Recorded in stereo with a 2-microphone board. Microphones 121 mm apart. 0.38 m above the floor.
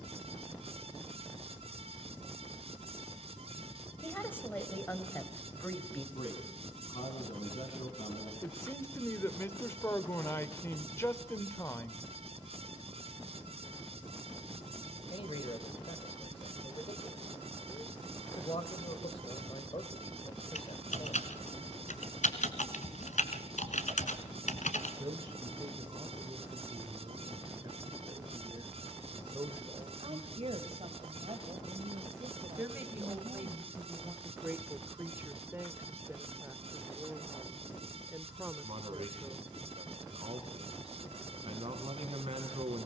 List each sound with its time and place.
4.0 s a woman speaking: 15° left (ahead or behind), 1.8 m
6.1 s a man speaking: 65° left (ahead or behind), 3.5 m
8.4 s a man speaking: 20° left (ahead or behind), 1.0 m
15.1 s a man speaking: 50° left (ahead or behind), 1.8 m
20.6 s typing on a keyboard: 80° left, 1.4 m
25.0 s a man speaking: 35° right (ahead or behind), 1.4 m
30.0 s a woman speaking: 60° right (ahead or behind), 1.5 m
32.6 s a woman speaking: 15° right (ahead or behind), 2 m
34.2 s a woman speaking: 20° right (ahead or behind), 0.8 m
38.6 s a man speaking: 50° right (ahead or behind), 3.5 m